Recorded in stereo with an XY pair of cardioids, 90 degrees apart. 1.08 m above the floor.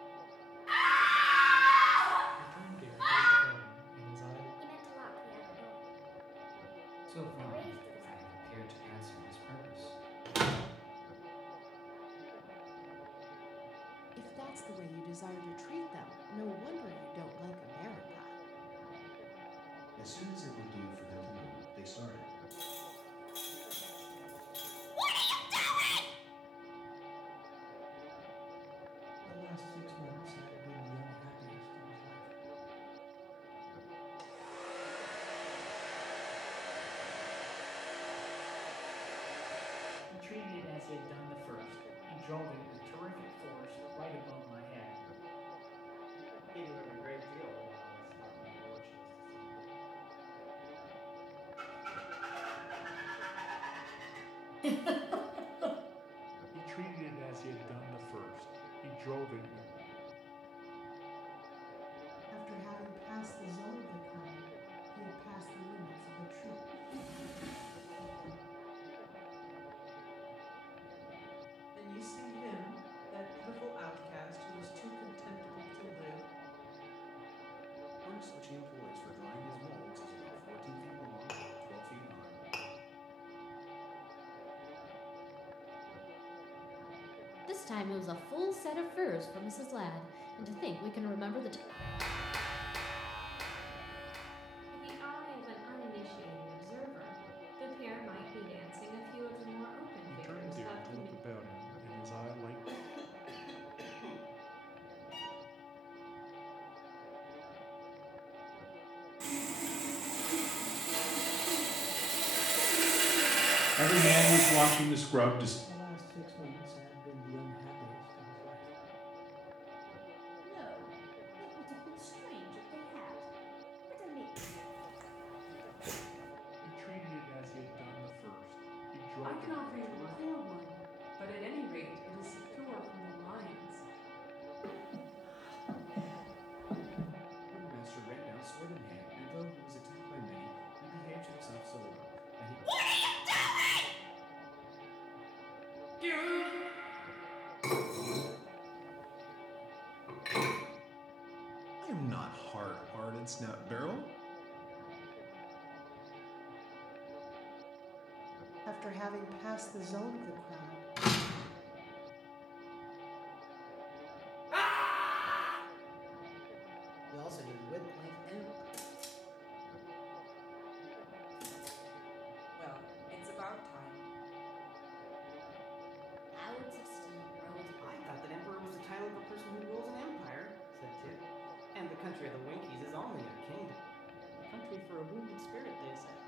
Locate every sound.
0.7 s a scream: straight ahead, 1.5 m
2.4 s a man speaking: 40° right, 0.7 m
4.6 s a woman speaking: 40° right, 0.9 m
7.1 s a man speaking: 5° right, 1.3 m
10.2 s a door slam: 65° right, 0.8 m
14.2 s a woman speaking: 35° left, 0.5 m
20.0 s a man speaking: 55° left, 1.5 m
22.5 s a clink: 60° left, 1.3 m
25.0 s a shout: 35° left, 0.5 m
29.2 s a man speaking: 10° right, 1.2 m
34.2 s a hair dryer: 10° left, 1.6 m
40.1 s a man speaking: 25° left, 1.3 m
46.5 s a man speaking: 20° left, 1.3 m
51.6 s a squeak: 50° right, 0.8 m
54.6 s a giggle: straight ahead, 1.3 m
56.5 s a man speaking: 30° right, 0.7 m
62.3 s a woman speaking: straight ahead, 1.6 m
66.7 s a drawer: 30° left, 1.1 m
71.8 s a woman speaking: 30° left, 1.3 m
78.0 s a man speaking: 5° left, 1.0 m
81.3 s a clink: 60° left, 0.8 m
87.5 s a woman speaking: 45° left, 0.6 m
91.7 s a clap: 5° right, 1.1 m
94.7 s a woman speaking: 45° right, 0.8 m
100.1 s a man speaking: 20° right, 0.7 m
102.7 s a cough: 15° left, 1.2 m
105.1 s a violin: 60° left, 1.0 m
109.2 s sawing: 65° right, 0.7 m
113.8 s a man speaking: 10° right, 1.2 m
115.7 s a man speaking: 35° left, 0.9 m
120.4 s a woman speaking: 25° right, 0.6 m
124.4 s a whoosh: 60° right, 0.7 m
126.6 s a man speaking: 10° right, 1.2 m
129.2 s a woman speaking: 60° left, 1.1 m
134.6 s breathing: 10° right, 1.1 m
137.5 s a man speaking: 30° left, 0.6 m
142.7 s a shout: 45° left, 1.1 m
146.0 s singing: 5° left, 1.1 m
147.6 s dishes clattering: 60° left, 1.4 m
151.8 s a man speaking: 15° right, 0.6 m
158.7 s a woman speaking: 15° right, 0.7 m
161.0 s a door slam: 55° left, 0.6 m
164.5 s a scream: 15° left, 0.5 m
167.1 s a man speaking: straight ahead, 1.1 m
168.7 s a camera shutter: 35° left, 1.4 m
172.6 s a woman speaking: 15° left, 1.3 m
176.3 s a woman speaking: 10° left, 0.9 m
177.8 s a man speaking: 40° right, 0.7 m
184.4 s a man speaking: 50° right, 0.7 m